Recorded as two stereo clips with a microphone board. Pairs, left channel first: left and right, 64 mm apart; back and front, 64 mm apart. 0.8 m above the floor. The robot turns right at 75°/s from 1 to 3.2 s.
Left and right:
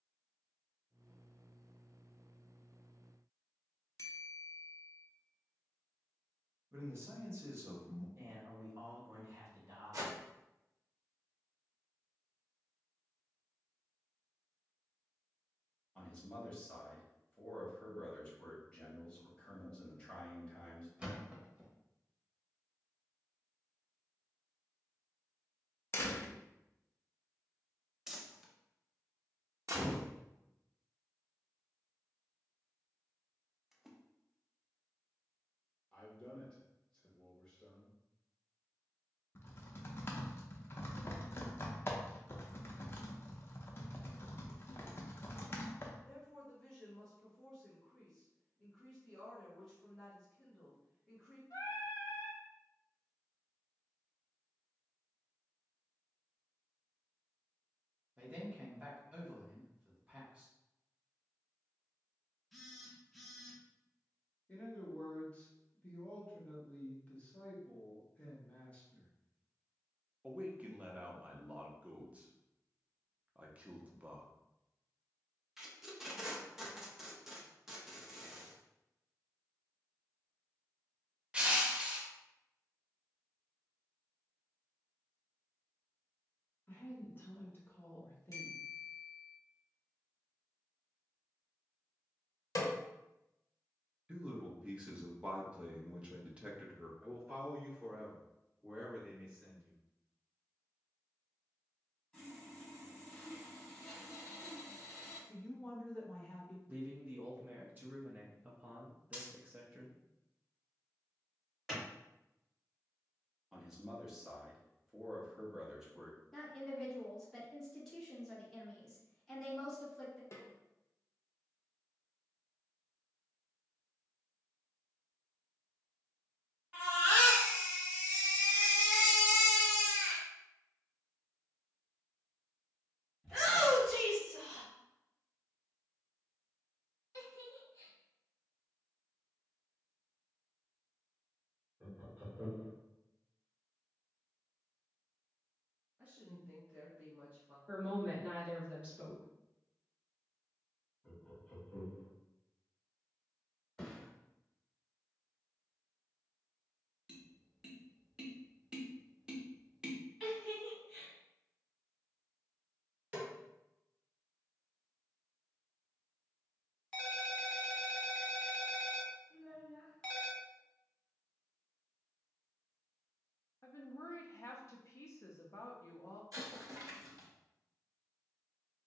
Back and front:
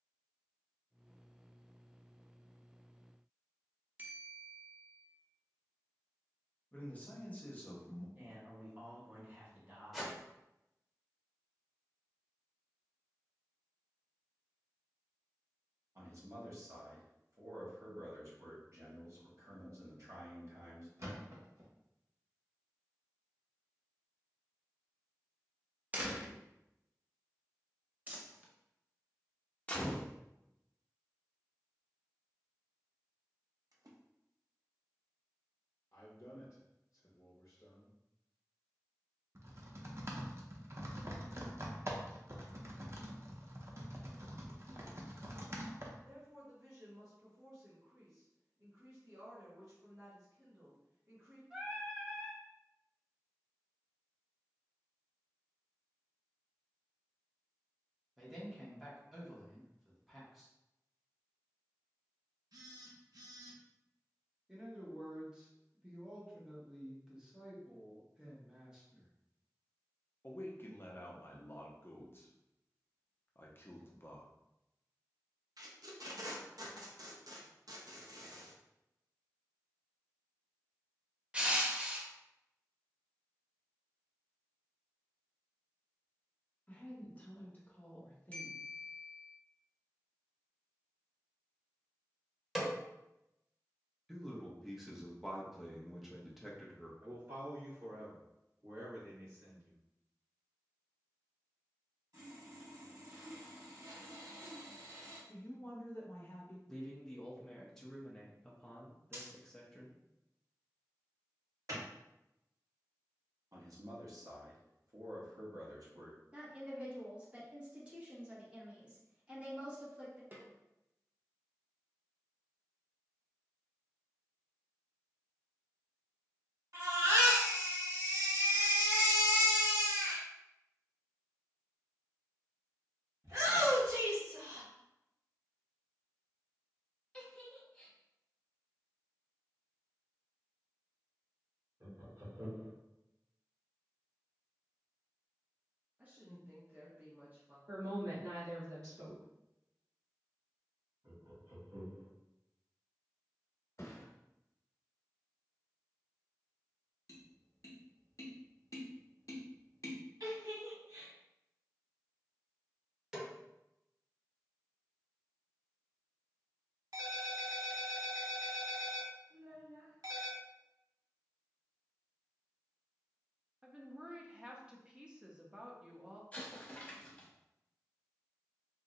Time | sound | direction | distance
4.0 | a bell | 60° left | 0.6 m
6.7 | a man speaking | 125° right | 0.8 m
8.2 | a man speaking | 60° right | 1.3 m
9.9 | a whoosh | 90° right | 0.7 m
15.9 | a man speaking | 15° left | 1.4 m
21.0 | a thud | 25° right | 0.8 m
25.9 | a door slam | 55° left | 0.5 m
28.1 | crumpling | 20° right | 0.6 m
29.7 | a gunshot | 115° right | 0.5 m
33.7 | a splash | 5° right | 0.5 m
35.9 | a man speaking | 165° left | 0.7 m
39.4 | typing on a keyboard | 40° left | 0.5 m
46.0 | a woman speaking | 10° left | 1.4 m
51.5 | singing | 80° left | 0.7 m
58.2 | a man speaking | 80° right | 0.9 m
62.5 | a phone buzzing | straight ahead | 0.6 m
64.5 | a man speaking | 60° left | 0.9 m
70.2 | a man speaking | 150° right | 0.6 m
75.6 | tape being pulled | 5° right | 0.6 m
81.3 | crushing | 50° right | 0.5 m
86.7 | a woman speaking | 125° left | 0.9 m
88.3 | a bell | 115° left | 1.0 m
92.5 | a snare drum | 85° left | 0.8 m
94.1 | a man speaking | 75° right | 0.6 m
97.0 | a man speaking | 15° right | 1.7 m
102.1 | sawing | 5° left | 1.7 m
105.3 | a woman speaking | 155° left | 0.8 m
106.7 | a man speaking | 105° right | 0.5 m
109.1 | a dropped coin | 30° right | 0.6 m
111.7 | a clap | straight ahead | 1.8 m
113.5 | a man speaking | 10° right | 0.8 m
116.3 | a woman speaking | 15° left | 0.9 m
120.3 | a snare drum | 55° left | 0.6 m
126.7 | a baby crying | 25° right | 1.6 m
133.2 | a shout | straight ahead | 2.0 m
137.1 | a giggle | 105° left | 0.9 m
141.8 | laughter | 35° right | 1.3 m
146.0 | a woman speaking | 40° right | 0.7 m
147.7 | a woman speaking | 20° right | 1.6 m
151.0 | laughter | 10° left | 1.7 m
153.8 | a thud | 165° left | 0.7 m
157.1 | tapping | 165° right | 0.7 m
160.2 | a giggle | 10° right | 1.4 m
163.1 | a snare drum | 70° right | 1.0 m
166.9 | a ringtone | 15° left | 0.7 m
169.3 | a child speaking | 5° left | 1.0 m
173.6 | a woman speaking | 70° left | 0.6 m
176.3 | an explosion | 115° right | 0.8 m